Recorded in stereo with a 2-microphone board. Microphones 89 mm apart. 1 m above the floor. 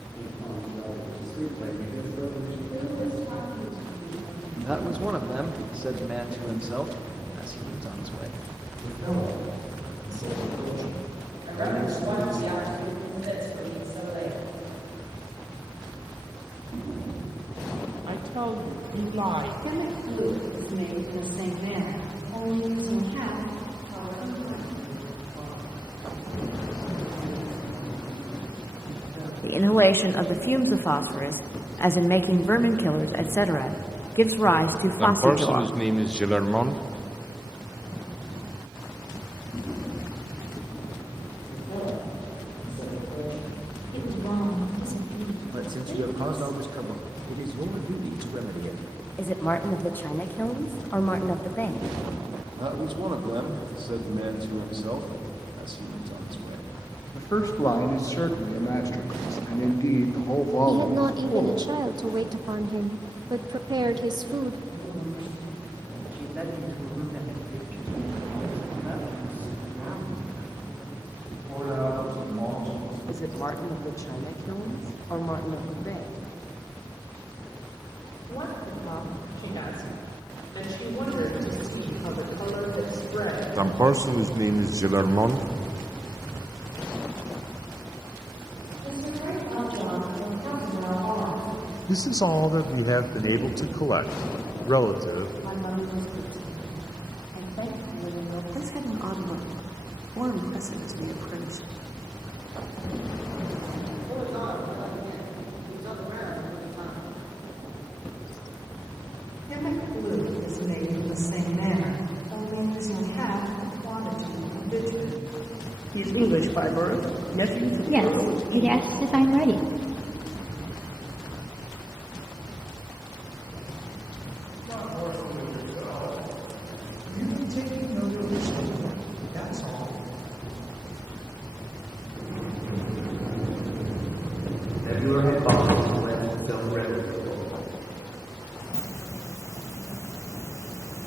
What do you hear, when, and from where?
0.1 s a man speaking: 15° left (ahead or behind), 3 m; by 2.6 s 35° right (ahead or behind), 2.5 m
2.7 s a woman speaking: 60° right (ahead or behind), 5 m
4.6 s a man speaking: 10° right (ahead or behind), 0.9 m
8.8 s a man speaking: 55° right (ahead or behind), 3 m
11.4 s a woman speaking: 85° right, 6 m
18.1 s a woman speaking: 70° right (ahead or behind), 1.1 m
19.6 s a woman speaking: 70° right (ahead or behind), 2.5 m
23.9 s a woman speaking: 55° right (ahead or behind), 2.5 m
29.4 s a woman speaking: 25° left (ahead or behind), 0.6 m
35.0 s a man speaking: 10° left (ahead or behind), 0.5 m
41.5 s a man speaking: 70° left (ahead or behind), 3.5 m
43.9 s a woman speaking: 75° left (ahead or behind), 2 m
45.5 s a man speaking: 60° right (ahead or behind), 0.8 m
49.2 s a woman speaking: 20° left (ahead or behind), 0.7 m
52.5 s a man speaking: 65° right (ahead or behind), 1.3 m
57.1 s a man speaking: 40° left (ahead or behind), 1.0 m
60.7 s a woman speaking: 50° right (ahead or behind), 0.5 m
64.7 s a man speaking: 75° left (ahead or behind), 5 m
66.1 s a woman speaking: 20° right (ahead or behind), 2.5 m
71.3 s a man speaking: 35° right (ahead or behind), 5 m
73.1 s a woman speaking: 35° left (ahead or behind), 0.9 m
78.3 s a woman speaking: 50° left (ahead or behind), 3 m
83.5 s a man speaking: 40° right (ahead or behind), 0.5 m
88.8 s a woman speaking: 75° right (ahead or behind), 3.5 m
91.9 s a man speaking: 45° left (ahead or behind), 0.5 m
95.4 s a woman speaking: 65° left (ahead or behind), 1.6 m
98.5 s a woman speaking: 40° right (ahead or behind), 1.2 m
104.1 s a man speaking: 55° right (ahead or behind), 3.5 m
109.5 s a woman speaking: 30° left (ahead or behind), 3 m
115.9 s a man speaking: 35° left (ahead or behind), 1.2 m
117.9 s a woman speaking: 20° right (ahead or behind), 0.6 m
124.6 s a man speaking: 25° left (ahead or behind), 4.5 m
127.1 s a man speaking: 40° right (ahead or behind), 4 m
132.2 s a sliding door: 25° right (ahead or behind), 0.8 m
134.8 s a man speaking: 25° left (ahead or behind), 2.5 m
138.7 s a hiss: 35° left (ahead or behind), 1.3 m